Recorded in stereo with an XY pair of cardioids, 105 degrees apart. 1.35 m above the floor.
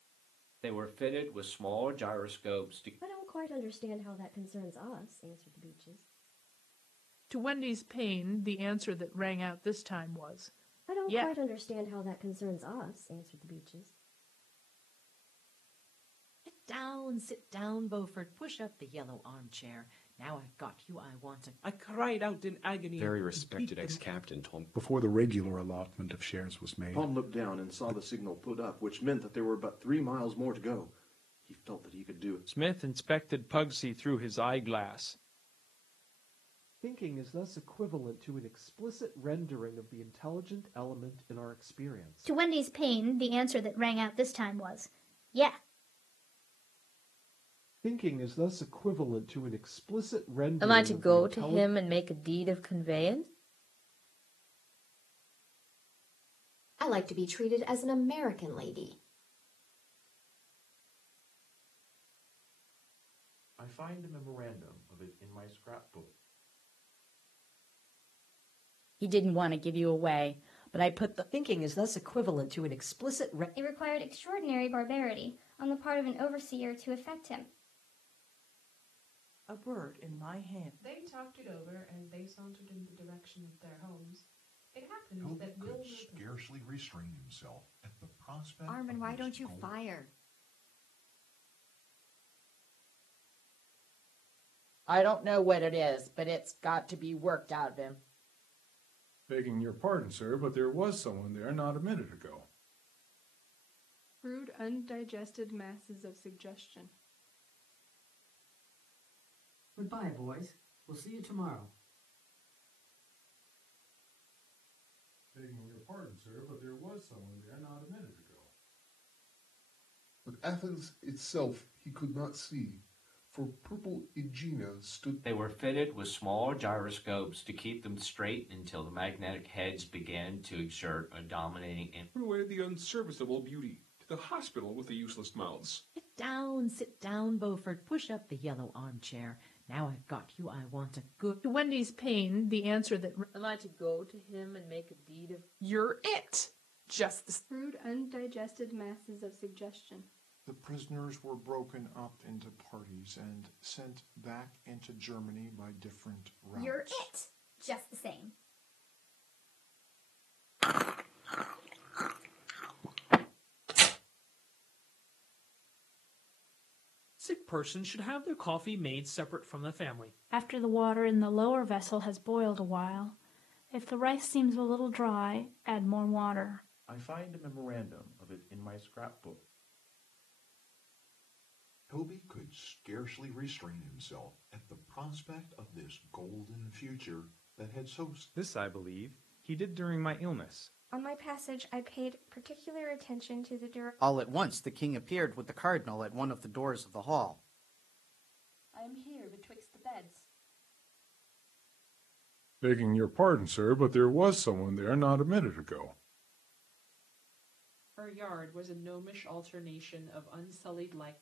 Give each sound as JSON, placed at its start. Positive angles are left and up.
{"t": 0.6, "sound": "a man speaking", "azimuth_deg": -55, "distance_m": 1.9}
{"t": 3.0, "sound": "a woman speaking", "azimuth_deg": 15, "distance_m": 1.4}
{"t": 7.3, "sound": "a woman speaking", "azimuth_deg": 5, "distance_m": 0.7}
{"t": 10.9, "sound": "a woman speaking", "azimuth_deg": 25, "distance_m": 1.0}
{"t": 16.5, "sound": "a woman speaking", "azimuth_deg": -25, "distance_m": 1.3}
{"t": 21.6, "sound": "a woman speaking", "azimuth_deg": 20, "distance_m": 1.4}
{"t": 23.0, "sound": "a man speaking", "azimuth_deg": 55, "distance_m": 0.8}
{"t": 24.8, "sound": "a man speaking", "azimuth_deg": -15, "distance_m": 1.0}
{"t": 26.9, "sound": "a man speaking", "azimuth_deg": 5, "distance_m": 2.5}
{"t": 32.5, "sound": "a man speaking", "azimuth_deg": -5, "distance_m": 0.6}
{"t": 36.8, "sound": "a man speaking", "azimuth_deg": -50, "distance_m": 0.7}
{"t": 42.3, "sound": "a woman speaking", "azimuth_deg": -30, "distance_m": 0.9}
{"t": 47.8, "sound": "a man speaking", "azimuth_deg": -10, "distance_m": 0.9}
{"t": 50.6, "sound": "a woman speaking", "azimuth_deg": -10, "distance_m": 0.8}
{"t": 56.8, "sound": "a woman speaking", "azimuth_deg": 35, "distance_m": 2.0}
{"t": 63.6, "sound": "a woman speaking", "azimuth_deg": -60, "distance_m": 3.0}
{"t": 69.0, "sound": "a woman speaking", "azimuth_deg": -25, "distance_m": 0.8}
{"t": 71.3, "sound": "a man speaking", "azimuth_deg": 20, "distance_m": 1.3}
{"t": 73.6, "sound": "a woman speaking", "azimuth_deg": 60, "distance_m": 1.9}
{"t": 79.5, "sound": "a woman speaking", "azimuth_deg": -15, "distance_m": 1.7}
{"t": 80.8, "sound": "a woman speaking", "azimuth_deg": -65, "distance_m": 4.0}
{"t": 85.2, "sound": "a man speaking", "azimuth_deg": -50, "distance_m": 3.0}
{"t": 88.7, "sound": "a woman speaking", "azimuth_deg": 60, "distance_m": 1.2}
{"t": 94.9, "sound": "a woman speaking", "azimuth_deg": -45, "distance_m": 1.2}
{"t": 99.3, "sound": "a man speaking", "azimuth_deg": -70, "distance_m": 1.5}
{"t": 104.2, "sound": "a woman speaking", "azimuth_deg": 15, "distance_m": 1.6}
{"t": 109.8, "sound": "a man speaking", "azimuth_deg": -70, "distance_m": 4.0}
{"t": 115.3, "sound": "a man speaking", "azimuth_deg": -70, "distance_m": 4.0}
{"t": 120.3, "sound": "a man speaking", "azimuth_deg": 15, "distance_m": 3.0}
{"t": 125.2, "sound": "a man speaking", "azimuth_deg": 0, "distance_m": 3.0}
{"t": 132.2, "sound": "a man speaking", "azimuth_deg": -70, "distance_m": 1.4}
{"t": 136.0, "sound": "a woman speaking", "azimuth_deg": -5, "distance_m": 0.8}
{"t": 141.4, "sound": "a woman speaking", "azimuth_deg": 35, "distance_m": 1.0}
{"t": 143.3, "sound": "a woman speaking", "azimuth_deg": -25, "distance_m": 2.0}
{"t": 145.6, "sound": "a woman speaking", "azimuth_deg": -50, "distance_m": 0.9}
{"t": 147.5, "sound": "a woman speaking", "azimuth_deg": -25, "distance_m": 2.0}
{"t": 150.5, "sound": "a man speaking", "azimuth_deg": -65, "distance_m": 1.5}
{"t": 156.6, "sound": "a woman speaking", "azimuth_deg": 40, "distance_m": 1.2}
{"t": 160.6, "sound": "chewing", "azimuth_deg": -5, "distance_m": 0.6}
{"t": 163.7, "sound": "tearing paper", "azimuth_deg": -60, "distance_m": 0.8}
{"t": 167.2, "sound": "a man speaking", "azimuth_deg": 10, "distance_m": 0.8}
{"t": 170.3, "sound": "a woman speaking", "azimuth_deg": 55, "distance_m": 1.0}
{"t": 176.9, "sound": "a woman speaking", "azimuth_deg": 30, "distance_m": 2.5}
{"t": 181.9, "sound": "a man speaking", "azimuth_deg": 20, "distance_m": 2.5}
{"t": 188.4, "sound": "a man speaking", "azimuth_deg": -35, "distance_m": 0.8}
{"t": 190.9, "sound": "a woman speaking", "azimuth_deg": -35, "distance_m": 1.5}
{"t": 194.0, "sound": "a man speaking", "azimuth_deg": -25, "distance_m": 0.7}
{"t": 198.7, "sound": "a woman speaking", "azimuth_deg": 5, "distance_m": 3.0}
{"t": 202.6, "sound": "a man speaking", "azimuth_deg": -40, "distance_m": 0.7}
{"t": 208.0, "sound": "a woman speaking", "azimuth_deg": -50, "distance_m": 3.0}